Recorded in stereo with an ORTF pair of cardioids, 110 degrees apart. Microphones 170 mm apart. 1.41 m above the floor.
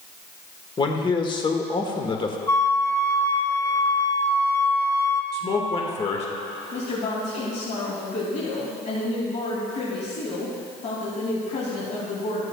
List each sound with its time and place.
0.8 s a man speaking: 30° left, 1.4 m
2.5 s a flute: 20° left, 1.6 m
5.3 s a man speaking: 40° left, 1.8 m
6.7 s a woman speaking: 45° left, 3 m